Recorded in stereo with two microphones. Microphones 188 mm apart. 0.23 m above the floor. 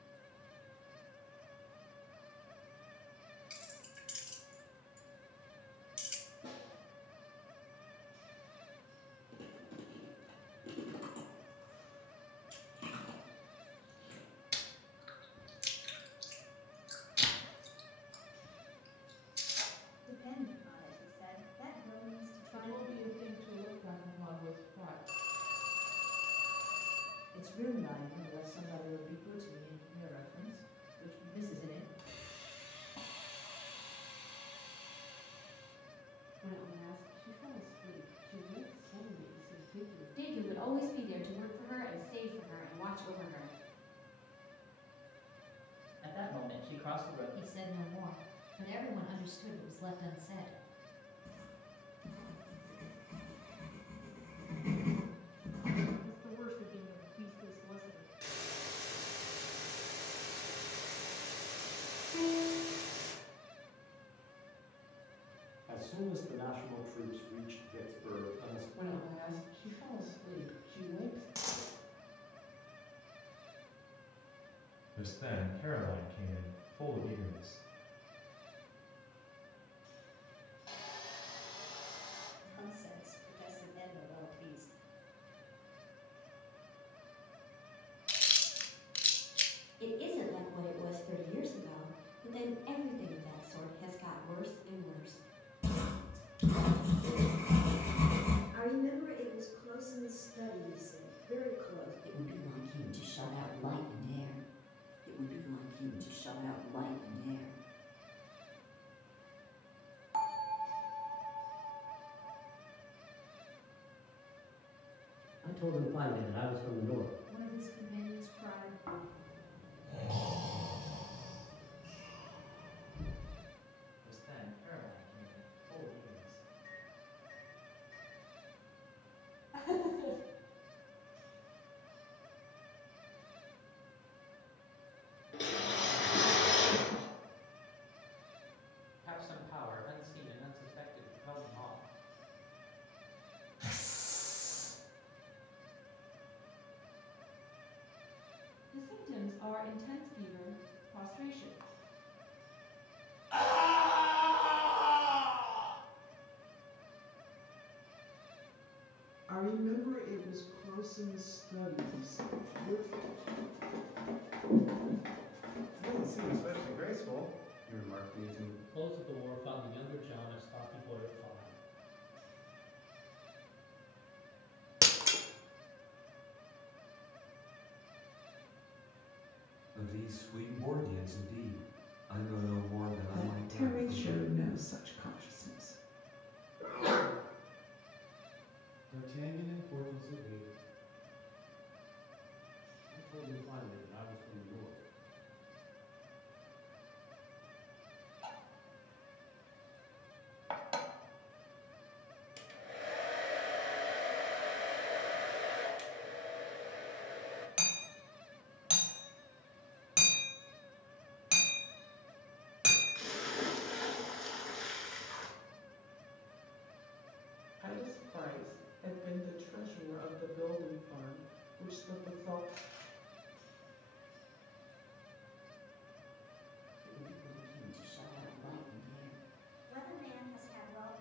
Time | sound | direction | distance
3.5 | keys jangling | 5° right (ahead or behind) | 0.6 m
6.4 | a snare drum | 75° right (ahead or behind) | 1.5 m
9.3 | chewing | 80° right | 2 m
14.5 | chewing | 60° right (ahead or behind) | 0.8 m
20.1 | a woman speaking | 20° left (ahead or behind) | 1.0 m
22.5 | a woman speaking | 35° right (ahead or behind) | 1.8 m
25.1 | a phone ringing | 25° right (ahead or behind) | 0.9 m
27.3 | a woman speaking | 15° left (ahead or behind) | 1.4 m
32.0 | a hiss | 30° left (ahead or behind) | 1.1 m
36.4 | a woman speaking | 30° right (ahead or behind) | 1.3 m
40.2 | a woman speaking | 15° left (ahead or behind) | 1.4 m
46.0 | a man speaking | 20° right (ahead or behind) | 1.5 m
47.4 | a woman speaking | 45° right (ahead or behind) | 1.6 m
51.2 | writing | 15° right (ahead or behind) | 1.2 m
56.0 | a woman speaking | 20° left (ahead or behind) | 1.8 m
58.2 | a hiss | 60° right (ahead or behind) | 0.8 m
62.1 | a piano | 15° left (ahead or behind) | 1.1 m
65.7 | a man speaking | 35° right (ahead or behind) | 1.6 m
68.8 | a woman speaking | 25° left (ahead or behind) | 1.1 m
71.3 | a dropped coin | 20° right (ahead or behind) | 0.8 m
75.0 | a man speaking | 25° left (ahead or behind) | 1.3 m
80.7 | sawing | 25° left (ahead or behind) | 0.6 m
82.4 | a woman speaking | 40° left (ahead or behind) | 1.2 m
88.1 | chewing | 10° left (ahead or behind) | 0.5 m
89.8 | a woman speaking | 30° left (ahead or behind) | 1.3 m
95.6 | writing | 15° right (ahead or behind) | 1.6 m
98.5 | a woman speaking | 55° right (ahead or behind) | 2.0 m
102.0 | a woman speaking | 35° left (ahead or behind) | 1.2 m
105.1 | a woman speaking | 10° left (ahead or behind) | 1.2 m
110.1 | a bell | 50° right (ahead or behind) | 0.8 m
115.4 | a man speaking | 5° right (ahead or behind) | 1.6 m
117.3 | a woman speaking | 20° right (ahead or behind) | 1.5 m
118.9 | snoring | 45° right (ahead or behind) | 1.5 m
124.0 | a man speaking | 25° left (ahead or behind) | 1.1 m
126.6 | a microwave | 60° right (ahead or behind) | 2 m
129.5 | laughter | 10° left (ahead or behind) | 1.2 m
135.3 | a whoosh | 75° left (ahead or behind) | 0.7 m
139.1 | a man speaking | 25° left (ahead or behind) | 1.2 m
143.6 | a hiss | 20° right (ahead or behind) | 1.0 m
148.7 | a woman speaking | 25° left (ahead or behind) | 1.1 m
151.6 | a camera shutter | 20° right (ahead or behind) | 0.6 m
153.3 | a scream | 10° left (ahead or behind) | 1.2 m
159.3 | a woman speaking | 45° right (ahead or behind) | 1.8 m
161.8 | running footsteps | 50° right (ahead or behind) | 0.5 m
165.8 | a man speaking | 15° right (ahead or behind) | 1.2 m
168.6 | a man speaking | 35° left (ahead or behind) | 1.4 m
174.8 | breaking glass | 15° right (ahead or behind) | 0.5 m
179.8 | a man speaking | 20° right (ahead or behind) | 1.5 m
183.1 | a woman speaking | 30° left (ahead or behind) | 1.8 m
186.6 | a sneeze | 45° right (ahead or behind) | 2 m
188.9 | a man speaking | 25° right (ahead or behind) | 1.9 m
192.9 | a man speaking | 15° right (ahead or behind) | 1.2 m
198.2 | cutlery clinking | 25° right (ahead or behind) | 0.6 m
202.4 | a hair dryer | 85° right | 0.7 m
207.6 | hammering | 5° right (ahead or behind) | 1.6 m
212.9 | a splash | centre (ahead or behind) | 0.7 m
217.6 | a woman speaking | 25° right (ahead or behind) | 1.1 m
222.5 | crumpling | 10° right (ahead or behind) | 1.3 m
226.8 | a woman speaking | 30° left (ahead or behind) | 1.3 m
229.7 | a woman speaking | 55° right (ahead or behind) | 1.9 m